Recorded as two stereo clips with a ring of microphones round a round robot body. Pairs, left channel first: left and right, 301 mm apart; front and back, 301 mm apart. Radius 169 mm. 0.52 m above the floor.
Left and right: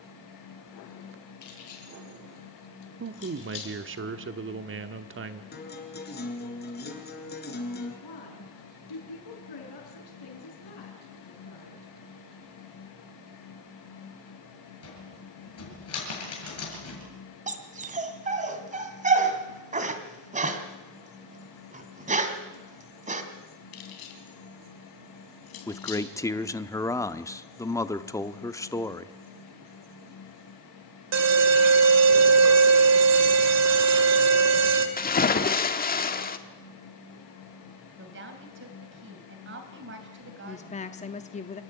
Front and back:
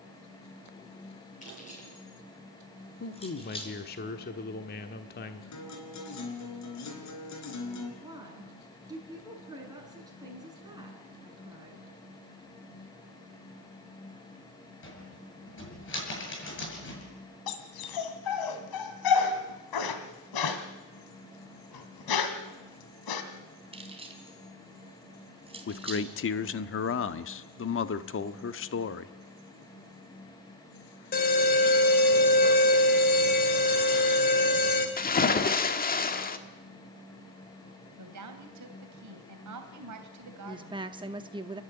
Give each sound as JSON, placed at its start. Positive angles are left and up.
{"t": 1.4, "sound": "keys jangling", "azimuth_deg": 65, "distance_m": 8.0}
{"t": 3.0, "sound": "a man speaking", "azimuth_deg": -50, "distance_m": 1.1}
{"t": 5.5, "sound": "a guitar", "azimuth_deg": 30, "distance_m": 3.5}
{"t": 8.0, "sound": "a woman speaking", "azimuth_deg": 100, "distance_m": 6.5}
{"t": 14.8, "sound": "a cupboard door", "azimuth_deg": 50, "distance_m": 8.5}
{"t": 17.5, "sound": "a dog barking", "azimuth_deg": -25, "distance_m": 1.8}
{"t": 23.7, "sound": "keys jangling", "azimuth_deg": 110, "distance_m": 3.0}
{"t": 25.7, "sound": "a man speaking", "azimuth_deg": 15, "distance_m": 0.9}
{"t": 31.1, "sound": "an alarm", "azimuth_deg": -60, "distance_m": 2.5}
{"t": 35.0, "sound": "a splash", "azimuth_deg": 45, "distance_m": 1.5}
{"t": 38.0, "sound": "a woman speaking", "azimuth_deg": -145, "distance_m": 3.0}
{"t": 40.5, "sound": "a woman speaking", "azimuth_deg": 125, "distance_m": 0.7}